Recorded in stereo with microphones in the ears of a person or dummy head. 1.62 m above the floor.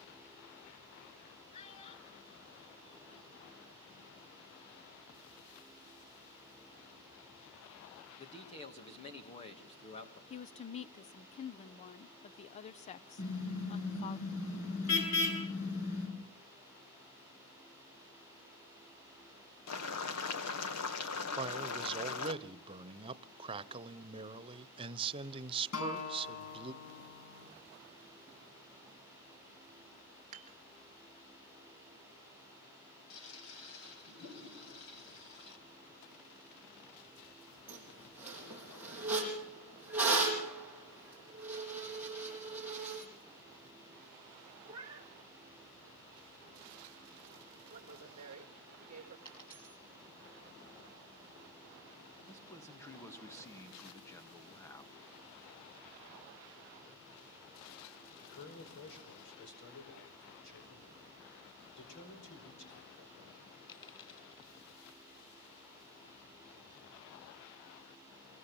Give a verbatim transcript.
The details of his many voyages throughout the... He was to meet this enkindling one of the other sex on the following... Fire was already burning up, crackling merrily, and sending spurts of blue... Entry was received through the general lab. Occurring with measurements, I started the chain. Determined to reach out.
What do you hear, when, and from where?
1.5 s a child speaking: 35° left (ahead or behind), 7 m
8.2 s a man speaking: 30° left (ahead or behind), 2.5 m
10.3 s a woman speaking: 30° left (ahead or behind), 0.6 m
13.2 s a car horn: 85° left, 9 m
19.7 s boiling: 80° left, 2 m
21.3 s a man speaking: 25° right (ahead or behind), 0.9 m
25.7 s a guitar: 75° left (ahead or behind), 5.5 m
30.3 s dishes clattering: 35° right (ahead or behind), 1.9 m
33.1 s a toilet flushing: 65° left (ahead or behind), 3.5 m
37.7 s a squeak: 10° right (ahead or behind), 4.5 m
44.6 s a cat meowing: 20° right (ahead or behind), 1.8 m
47.7 s a woman speaking: 35° right (ahead or behind), 5 m
49.2 s a dropped coin: 20° left (ahead or behind), 6.5 m
52.3 s a man speaking: 15° left (ahead or behind), 1.9 m
58.2 s a man speaking: 70° left (ahead or behind), 5 m
63.7 s a dropped coin: 25° left (ahead or behind), 3.5 m